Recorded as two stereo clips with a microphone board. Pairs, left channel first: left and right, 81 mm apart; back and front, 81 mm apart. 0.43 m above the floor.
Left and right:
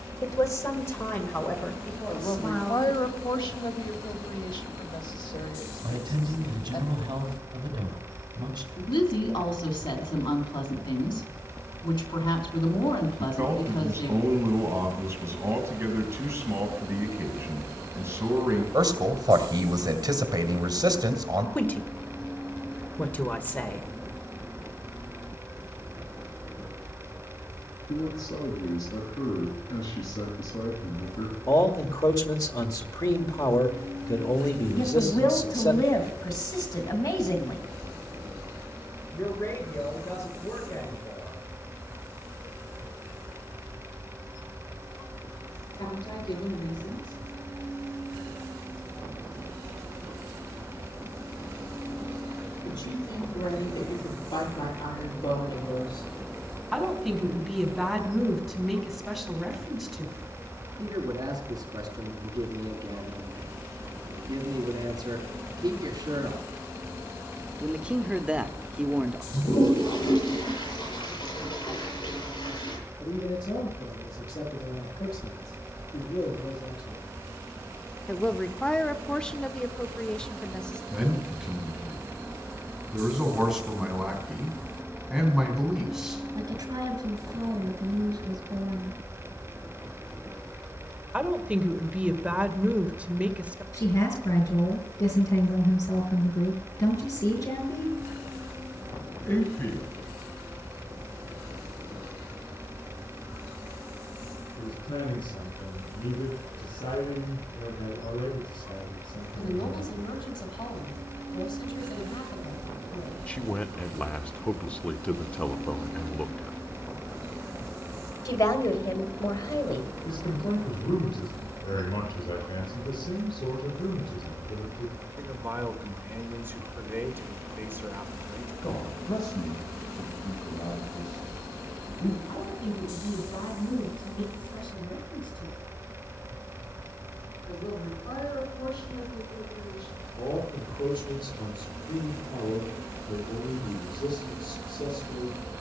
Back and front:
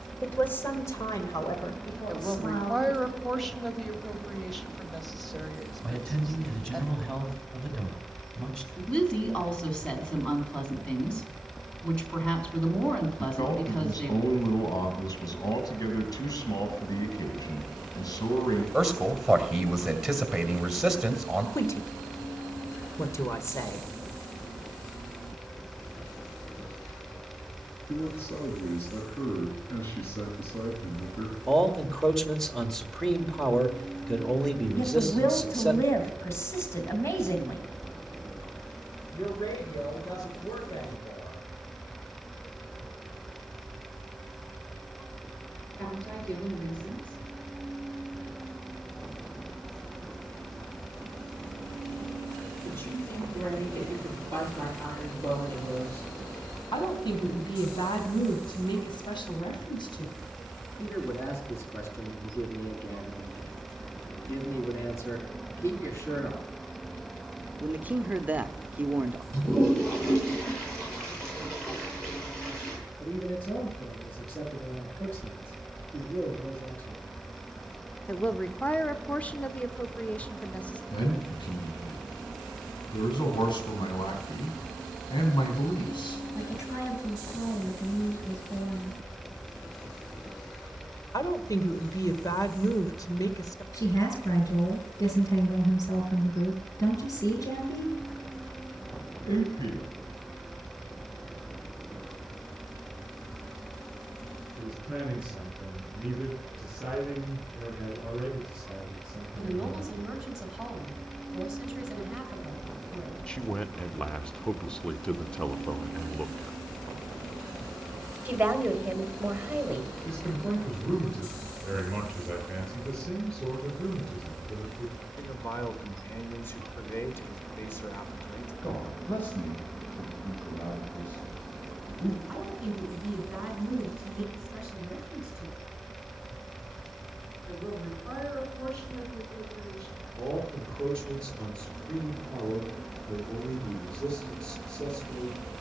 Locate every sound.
0.2 s a woman speaking: 110° left, 1.9 m; by 3.1 s 175° left, 3.5 m
2.1 s a woman speaking: 90° left, 1.8 m
5.8 s a man speaking: 100° right, 3.5 m
8.8 s a woman speaking: 105° left, 3.5 m
13.2 s a man speaking: 145° right, 2.5 m
18.7 s a man speaking: 90° right, 2.5 m
21.6 s a woman speaking: 145° left, 1.7 m
27.9 s a man speaking: 115° left, 6.5 m
31.5 s a man speaking: 95° left, 1.8 m
34.7 s a woman speaking: 125° left, 3 m
39.1 s a man speaking: 140° left, 6 m
45.8 s a woman speaking: 105° left, 6.5 m
52.6 s a man speaking: 115° left, 9.5 m
56.7 s a woman speaking: straight behind, 4 m
60.8 s a man speaking: 125° right, 5.5 m
67.6 s a man speaking: 35° right, 0.8 m
69.3 s a toilet flushing: 100° left, 9.5 m
73.0 s a man speaking: 115° left, 6 m
78.1 s a woman speaking: 145° left, 0.7 m
80.9 s a man speaking: 175° right, 4 m
86.3 s a woman speaking: 125° right, 6 m
91.1 s a woman speaking: 160° right, 1.5 m
93.7 s a woman speaking: 135° left, 5.5 m
99.2 s a man speaking: 140° left, 4.5 m
104.6 s a man speaking: 85° left, 9 m
109.3 s a woman speaking: 80° left, 3.5 m
113.3 s a man speaking: 125° left, 0.8 m
118.2 s a woman speaking: 70° left, 2 m
120.0 s a man speaking: 95° left, 7.5 m
125.2 s a man speaking: 135° right, 1.6 m
128.6 s a man speaking: 115° left, 2.5 m
132.3 s a woman speaking: 85° left, 5.5 m
137.5 s a woman speaking: 100° left, 6 m
140.2 s a man speaking: 100° left, 6.5 m